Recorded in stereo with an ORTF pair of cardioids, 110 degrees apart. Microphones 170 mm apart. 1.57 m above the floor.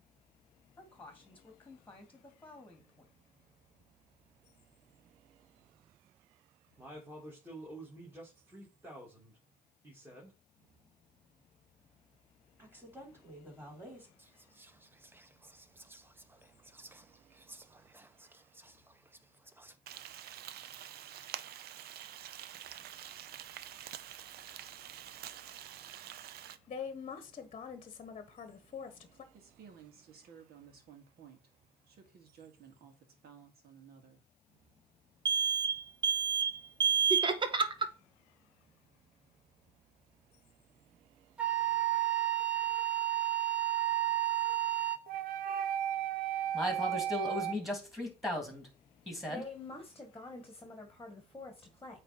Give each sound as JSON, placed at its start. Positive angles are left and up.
{"t": 0.8, "sound": "a woman speaking", "azimuth_deg": 10, "distance_m": 2.0}
{"t": 6.8, "sound": "a man speaking", "azimuth_deg": -10, "distance_m": 2.5}
{"t": 12.6, "sound": "a woman speaking", "azimuth_deg": -10, "distance_m": 4.5}
{"t": 14.2, "sound": "whispering", "azimuth_deg": -10, "distance_m": 0.9}
{"t": 19.9, "sound": "frying", "azimuth_deg": -65, "distance_m": 0.5}
{"t": 26.7, "sound": "a woman speaking", "azimuth_deg": 35, "distance_m": 1.1}
{"t": 29.3, "sound": "a woman speaking", "azimuth_deg": -65, "distance_m": 2.0}
{"t": 35.2, "sound": "an alarm", "azimuth_deg": -25, "distance_m": 0.5}
{"t": 37.1, "sound": "laughter", "azimuth_deg": -30, "distance_m": 1.1}
{"t": 41.4, "sound": "a flute", "azimuth_deg": -5, "distance_m": 1.1}
{"t": 45.1, "sound": "a flute", "azimuth_deg": -55, "distance_m": 0.8}
{"t": 46.5, "sound": "a man speaking", "azimuth_deg": 0, "distance_m": 3.0}
{"t": 49.3, "sound": "a woman speaking", "azimuth_deg": 10, "distance_m": 1.8}